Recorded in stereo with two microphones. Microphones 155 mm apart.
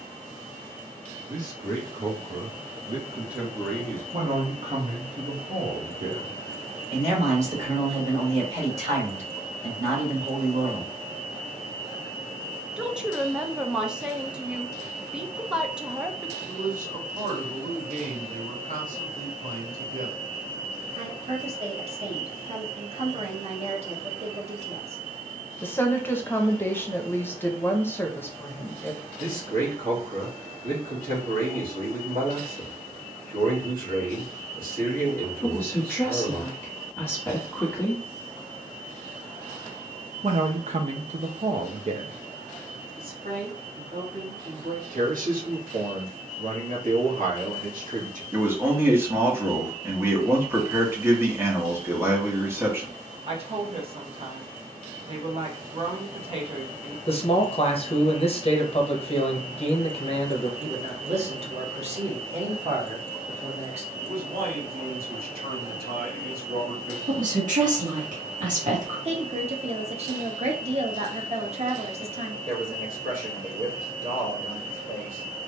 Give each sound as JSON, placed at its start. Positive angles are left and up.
{"t": 1.3, "sound": "a man speaking", "side_deg": -60, "distance_m": 1.6}
{"t": 4.1, "sound": "a man speaking", "side_deg": -45, "distance_m": 1.3}
{"t": 6.9, "sound": "a man speaking", "side_deg": -50, "distance_m": 1.8}
{"t": 12.8, "sound": "a woman speaking", "side_deg": -5, "distance_m": 0.5}
{"t": 16.4, "sound": "a man speaking", "side_deg": -60, "distance_m": 1.4}
{"t": 20.9, "sound": "a woman speaking", "side_deg": -45, "distance_m": 1.1}
{"t": 25.6, "sound": "a woman speaking", "side_deg": 15, "distance_m": 0.7}
{"t": 29.2, "sound": "a man speaking", "side_deg": -70, "distance_m": 1.8}
{"t": 35.4, "sound": "a woman speaking", "side_deg": 5, "distance_m": 1.4}
{"t": 40.2, "sound": "a man speaking", "side_deg": -50, "distance_m": 0.6}
{"t": 43.0, "sound": "a woman speaking", "side_deg": -70, "distance_m": 1.5}
{"t": 44.9, "sound": "a man speaking", "side_deg": -65, "distance_m": 1.5}
{"t": 48.3, "sound": "a man speaking", "side_deg": -15, "distance_m": 1.2}
{"t": 53.3, "sound": "a woman speaking", "side_deg": -40, "distance_m": 1.1}
{"t": 57.1, "sound": "a man speaking", "side_deg": 40, "distance_m": 0.8}
{"t": 60.6, "sound": "a man speaking", "side_deg": -45, "distance_m": 1.3}
{"t": 64.0, "sound": "a man speaking", "side_deg": -80, "distance_m": 1.8}
{"t": 67.1, "sound": "a woman speaking", "side_deg": -55, "distance_m": 1.5}
{"t": 69.0, "sound": "a woman speaking", "side_deg": -45, "distance_m": 0.8}
{"t": 72.5, "sound": "a man speaking", "side_deg": -65, "distance_m": 1.8}